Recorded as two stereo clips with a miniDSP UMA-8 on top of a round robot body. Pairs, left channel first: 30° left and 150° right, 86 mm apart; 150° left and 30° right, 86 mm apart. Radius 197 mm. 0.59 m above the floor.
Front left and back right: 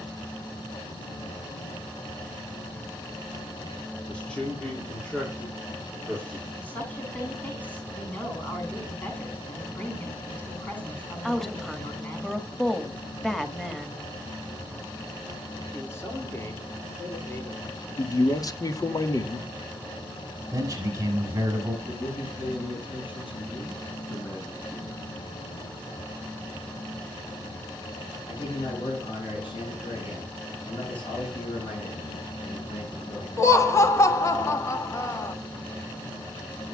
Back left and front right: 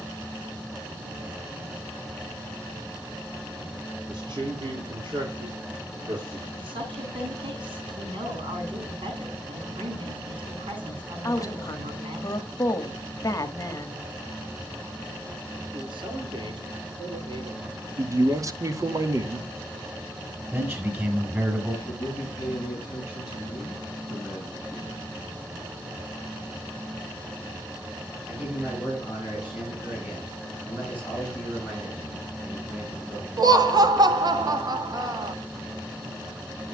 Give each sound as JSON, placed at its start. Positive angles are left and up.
{"t": 4.1, "sound": "a man speaking", "azimuth_deg": -50, "distance_m": 3.0}
{"t": 6.5, "sound": "a woman speaking", "azimuth_deg": -40, "distance_m": 9.0}
{"t": 11.2, "sound": "a woman speaking", "azimuth_deg": 115, "distance_m": 1.7}
{"t": 15.7, "sound": "a man speaking", "azimuth_deg": -30, "distance_m": 3.0}
{"t": 18.0, "sound": "a man speaking", "azimuth_deg": 5, "distance_m": 1.7}
{"t": 20.5, "sound": "a man speaking", "azimuth_deg": -95, "distance_m": 5.0}
{"t": 21.9, "sound": "a man speaking", "azimuth_deg": 50, "distance_m": 7.5}
{"t": 28.3, "sound": "a man speaking", "azimuth_deg": 40, "distance_m": 8.0}
{"t": 33.4, "sound": "laughter", "azimuth_deg": -15, "distance_m": 1.6}